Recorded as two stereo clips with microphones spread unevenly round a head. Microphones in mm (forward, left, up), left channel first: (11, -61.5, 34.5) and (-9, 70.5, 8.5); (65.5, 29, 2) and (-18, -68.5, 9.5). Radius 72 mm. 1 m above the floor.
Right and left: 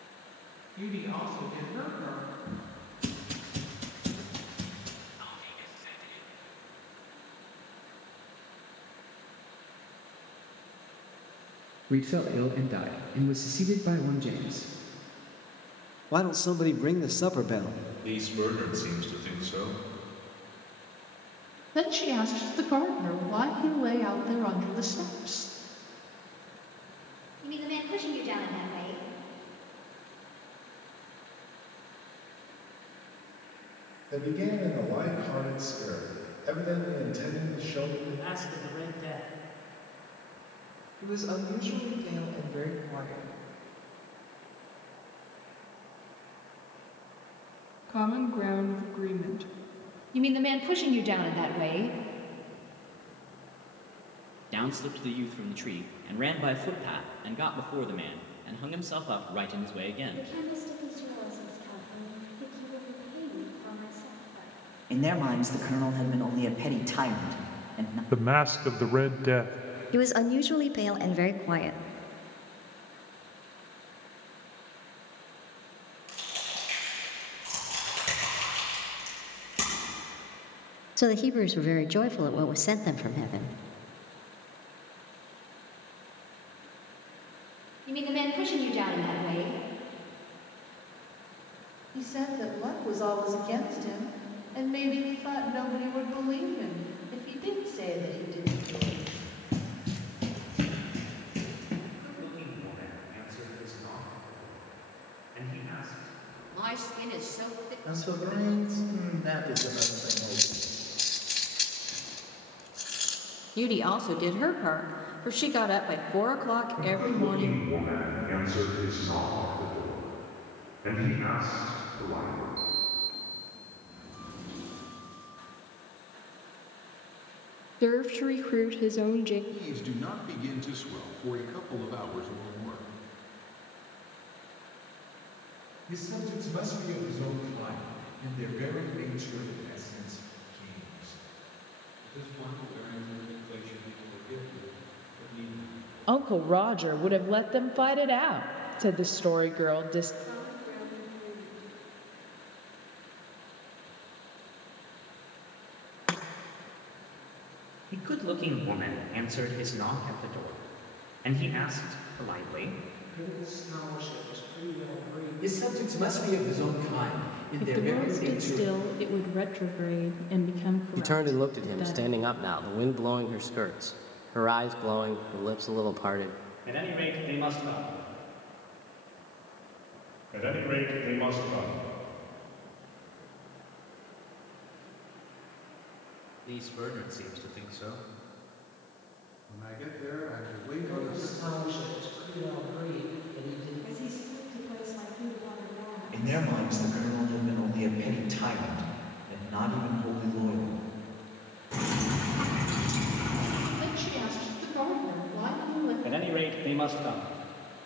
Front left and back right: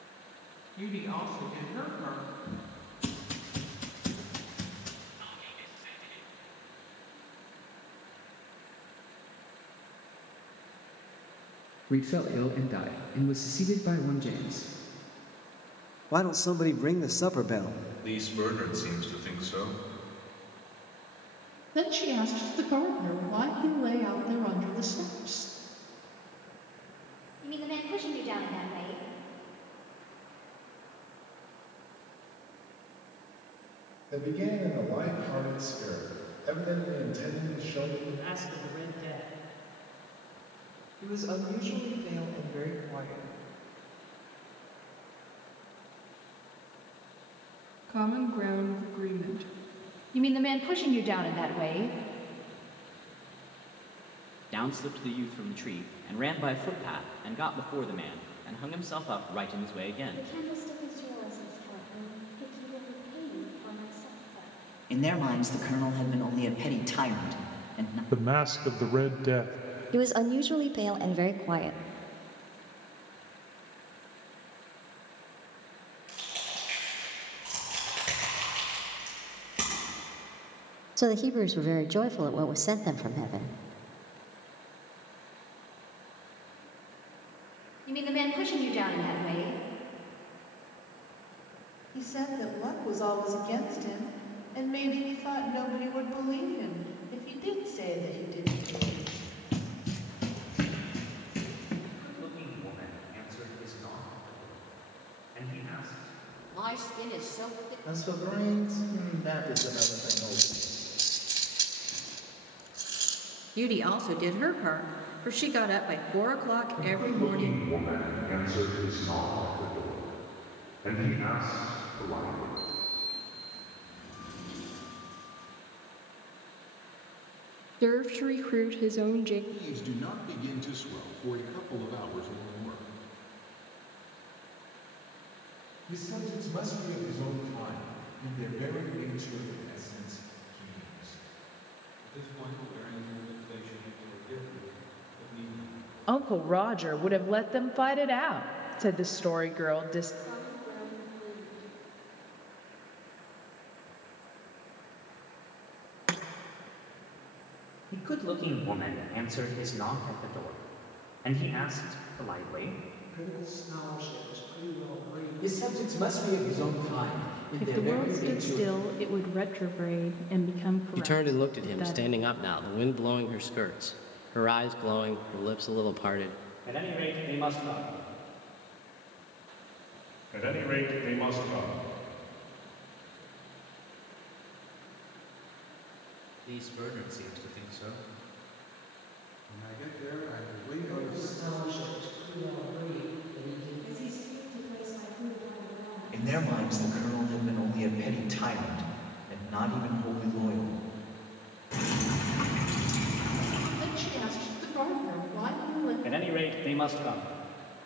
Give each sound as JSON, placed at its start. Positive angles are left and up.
{"t": 0.8, "sound": "a woman speaking", "azimuth_deg": 80, "distance_m": 7.0}
{"t": 2.5, "sound": "footsteps", "azimuth_deg": 90, "distance_m": 1.3}
{"t": 5.2, "sound": "whispering", "azimuth_deg": -155, "distance_m": 1.4}
{"t": 11.9, "sound": "a man speaking", "azimuth_deg": 80, "distance_m": 0.7}
{"t": 16.1, "sound": "a man speaking", "azimuth_deg": -15, "distance_m": 0.6}
{"t": 18.0, "sound": "a man speaking", "azimuth_deg": 60, "distance_m": 2.5}
{"t": 21.8, "sound": "a woman speaking", "azimuth_deg": 180, "distance_m": 2.0}
{"t": 27.4, "sound": "a woman speaking", "azimuth_deg": 130, "distance_m": 3.5}
{"t": 34.1, "sound": "a man speaking", "azimuth_deg": 160, "distance_m": 4.0}
{"t": 38.1, "sound": "a man speaking", "azimuth_deg": -155, "distance_m": 3.5}
{"t": 41.0, "sound": "a woman speaking", "azimuth_deg": 155, "distance_m": 2.5}
{"t": 47.9, "sound": "a woman speaking", "azimuth_deg": -130, "distance_m": 1.4}
{"t": 50.1, "sound": "a woman speaking", "azimuth_deg": 130, "distance_m": 1.0}
{"t": 54.5, "sound": "a man speaking", "azimuth_deg": 135, "distance_m": 1.0}
{"t": 60.1, "sound": "a woman speaking", "azimuth_deg": 90, "distance_m": 3.0}
{"t": 64.9, "sound": "a man speaking", "azimuth_deg": 30, "distance_m": 1.5}
{"t": 68.1, "sound": "a man speaking", "azimuth_deg": 165, "distance_m": 0.5}
{"t": 69.9, "sound": "a woman speaking", "azimuth_deg": -75, "distance_m": 0.5}
{"t": 76.1, "sound": "crushing", "azimuth_deg": 145, "distance_m": 5.0}
{"t": 81.0, "sound": "a woman speaking", "azimuth_deg": -70, "distance_m": 0.5}
{"t": 87.9, "sound": "a woman speaking", "azimuth_deg": 45, "distance_m": 3.5}
{"t": 91.9, "sound": "a woman speaking", "azimuth_deg": 15, "distance_m": 2.5}
{"t": 98.5, "sound": "running footsteps", "azimuth_deg": -35, "distance_m": 1.3}
{"t": 101.8, "sound": "a man speaking", "azimuth_deg": 75, "distance_m": 4.5}
{"t": 106.5, "sound": "a woman speaking", "azimuth_deg": 115, "distance_m": 1.6}
{"t": 107.8, "sound": "a man speaking", "azimuth_deg": 90, "distance_m": 2.5}
{"t": 109.6, "sound": "a dropped coin", "azimuth_deg": -140, "distance_m": 0.9}
{"t": 113.6, "sound": "a woman speaking", "azimuth_deg": -145, "distance_m": 0.9}
{"t": 116.8, "sound": "a man speaking", "azimuth_deg": 110, "distance_m": 3.5}
{"t": 122.6, "sound": "a sliding door", "azimuth_deg": 20, "distance_m": 1.2}
{"t": 127.8, "sound": "a woman speaking", "azimuth_deg": -120, "distance_m": 0.6}
{"t": 129.5, "sound": "a man speaking", "azimuth_deg": 5, "distance_m": 2.5}
{"t": 135.9, "sound": "a man speaking", "azimuth_deg": 110, "distance_m": 4.5}
{"t": 142.0, "sound": "a man speaking", "azimuth_deg": 135, "distance_m": 5.5}
{"t": 146.1, "sound": "a woman speaking", "azimuth_deg": 135, "distance_m": 0.5}
{"t": 150.2, "sound": "a woman speaking", "azimuth_deg": 115, "distance_m": 4.0}
{"t": 156.1, "sound": "chopping", "azimuth_deg": -165, "distance_m": 0.6}
{"t": 157.9, "sound": "a man speaking", "azimuth_deg": 115, "distance_m": 1.6}
{"t": 163.1, "sound": "a woman speaking", "azimuth_deg": 95, "distance_m": 6.5}
{"t": 165.4, "sound": "a man speaking", "azimuth_deg": 115, "distance_m": 3.0}
{"t": 167.6, "sound": "a woman speaking", "azimuth_deg": -30, "distance_m": 0.6}
{"t": 171.0, "sound": "a man speaking", "azimuth_deg": 35, "distance_m": 0.5}
{"t": 176.7, "sound": "a man speaking", "azimuth_deg": 125, "distance_m": 2.5}
{"t": 180.3, "sound": "a man speaking", "azimuth_deg": 60, "distance_m": 5.0}
{"t": 186.4, "sound": "a man speaking", "azimuth_deg": -165, "distance_m": 1.8}
{"t": 189.5, "sound": "a man speaking", "azimuth_deg": 0, "distance_m": 2.0}
{"t": 190.8, "sound": "a woman speaking", "azimuth_deg": 170, "distance_m": 5.0}
{"t": 193.8, "sound": "a woman speaking", "azimuth_deg": -165, "distance_m": 6.5}
{"t": 196.1, "sound": "a man speaking", "azimuth_deg": 70, "distance_m": 3.5}
{"t": 201.7, "sound": "dripping", "azimuth_deg": 30, "distance_m": 4.0}
{"t": 203.8, "sound": "a woman speaking", "azimuth_deg": 70, "distance_m": 3.5}
{"t": 206.0, "sound": "a man speaking", "azimuth_deg": 45, "distance_m": 1.9}